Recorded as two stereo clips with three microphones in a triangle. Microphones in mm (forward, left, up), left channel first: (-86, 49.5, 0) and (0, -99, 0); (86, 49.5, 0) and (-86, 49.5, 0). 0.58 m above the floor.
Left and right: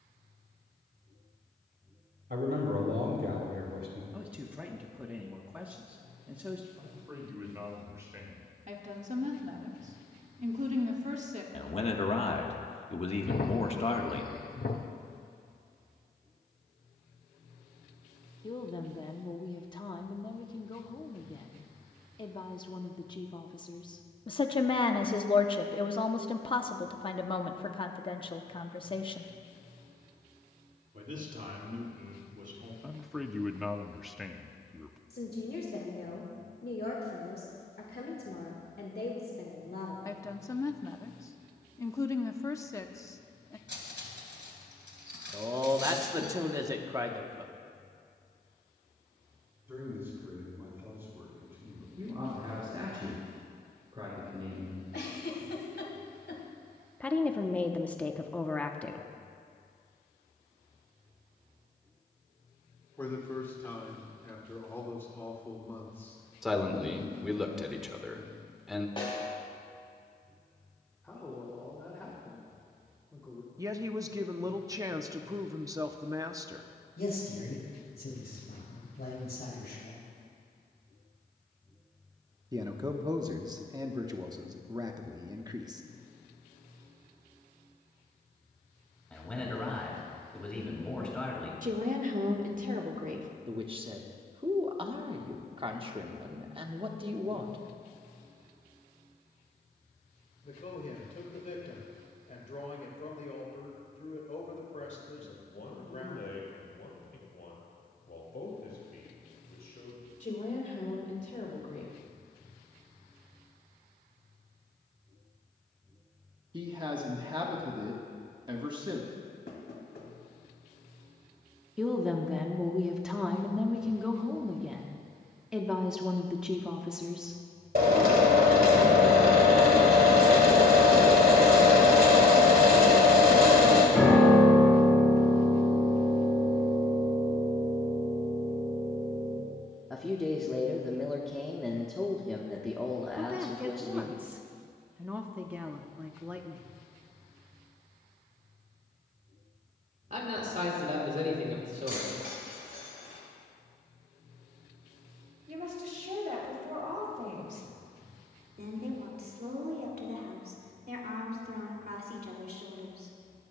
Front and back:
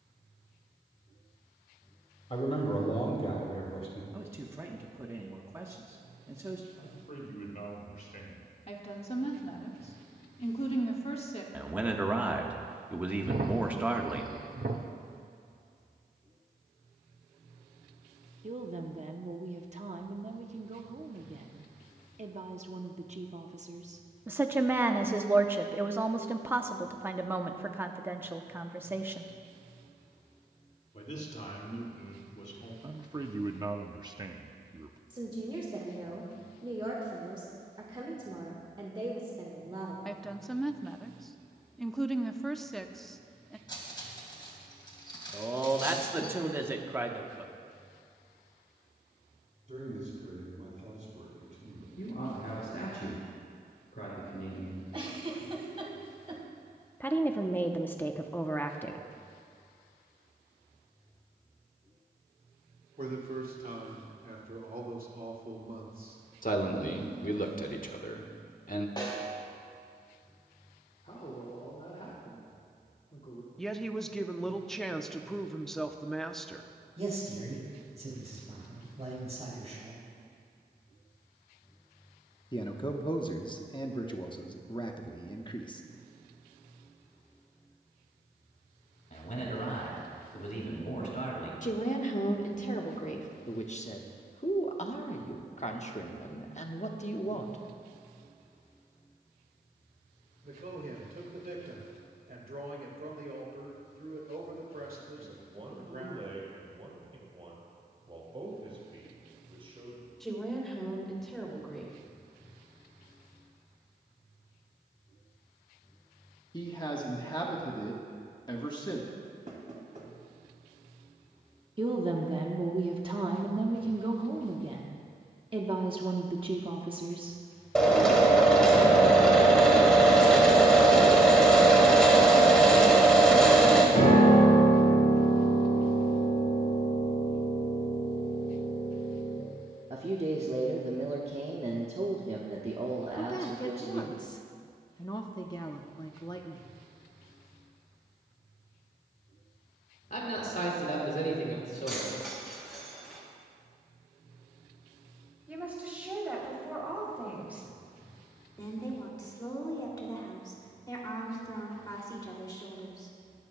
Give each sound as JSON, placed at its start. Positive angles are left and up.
{"t": 2.3, "sound": "a man speaking", "azimuth_deg": -55, "distance_m": 2.0}
{"t": 4.1, "sound": "a man speaking", "azimuth_deg": -130, "distance_m": 0.9}
{"t": 6.8, "sound": "a man speaking", "azimuth_deg": 10, "distance_m": 2.5}
{"t": 8.7, "sound": "a woman speaking", "azimuth_deg": -35, "distance_m": 1.3}
{"t": 11.5, "sound": "a man speaking", "azimuth_deg": 105, "distance_m": 1.1}
{"t": 13.2, "sound": "a crack", "azimuth_deg": 150, "distance_m": 0.8}
{"t": 18.4, "sound": "a woman speaking", "azimuth_deg": 170, "distance_m": 0.7}
{"t": 24.3, "sound": "a woman speaking", "azimuth_deg": 115, "distance_m": 0.7}
{"t": 30.9, "sound": "a man speaking", "azimuth_deg": -35, "distance_m": 1.8}
{"t": 32.8, "sound": "a man speaking", "azimuth_deg": -150, "distance_m": 0.6}
{"t": 35.1, "sound": "a woman speaking", "azimuth_deg": 120, "distance_m": 1.4}
{"t": 40.0, "sound": "a woman speaking", "azimuth_deg": 85, "distance_m": 0.6}
{"t": 43.7, "sound": "cutlery clinking", "azimuth_deg": -65, "distance_m": 1.8}
{"t": 45.3, "sound": "a man speaking", "azimuth_deg": -115, "distance_m": 0.9}
{"t": 49.7, "sound": "a man speaking", "azimuth_deg": -135, "distance_m": 5.0}
{"t": 52.0, "sound": "a man speaking", "azimuth_deg": 0, "distance_m": 2.5}
{"t": 54.9, "sound": "a giggle", "azimuth_deg": 120, "distance_m": 1.6}
{"t": 57.0, "sound": "a woman speaking", "azimuth_deg": 55, "distance_m": 0.7}
{"t": 63.0, "sound": "a man speaking", "azimuth_deg": -165, "distance_m": 2.0}
{"t": 66.4, "sound": "a man speaking", "azimuth_deg": 25, "distance_m": 1.2}
{"t": 69.0, "sound": "a snare drum", "azimuth_deg": 65, "distance_m": 3.5}
{"t": 71.0, "sound": "a man speaking", "azimuth_deg": 40, "distance_m": 2.0}
{"t": 73.6, "sound": "a woman speaking", "azimuth_deg": -85, "distance_m": 0.6}
{"t": 77.0, "sound": "a man speaking", "azimuth_deg": 130, "distance_m": 4.5}
{"t": 82.5, "sound": "a man speaking", "azimuth_deg": -20, "distance_m": 0.8}
{"t": 89.1, "sound": "a man speaking", "azimuth_deg": 35, "distance_m": 3.5}
{"t": 91.6, "sound": "a woman speaking", "azimuth_deg": -30, "distance_m": 1.2}
{"t": 93.5, "sound": "a man speaking", "azimuth_deg": -15, "distance_m": 1.0}
{"t": 100.4, "sound": "a man speaking", "azimuth_deg": 160, "distance_m": 3.0}
{"t": 105.1, "sound": "a man speaking", "azimuth_deg": 125, "distance_m": 3.5}
{"t": 110.2, "sound": "a woman speaking", "azimuth_deg": 85, "distance_m": 2.5}
{"t": 116.5, "sound": "a man speaking", "azimuth_deg": -35, "distance_m": 1.0}
{"t": 119.5, "sound": "knocking", "azimuth_deg": 135, "distance_m": 2.5}
{"t": 121.8, "sound": "a woman speaking", "azimuth_deg": -145, "distance_m": 0.9}
{"t": 127.8, "sound": "a drill", "azimuth_deg": -85, "distance_m": 2.0}
{"t": 133.9, "sound": "a piano", "azimuth_deg": 30, "distance_m": 3.5}
{"t": 139.9, "sound": "a man speaking", "azimuth_deg": -155, "distance_m": 1.0}
{"t": 143.1, "sound": "a woman speaking", "azimuth_deg": 5, "distance_m": 0.7}
{"t": 150.1, "sound": "a man speaking", "azimuth_deg": -25, "distance_m": 2.5}
{"t": 151.9, "sound": "keys jangling", "azimuth_deg": 90, "distance_m": 4.5}
{"t": 155.5, "sound": "a woman speaking", "azimuth_deg": -100, "distance_m": 2.5}
{"t": 158.6, "sound": "a woman speaking", "azimuth_deg": -65, "distance_m": 2.0}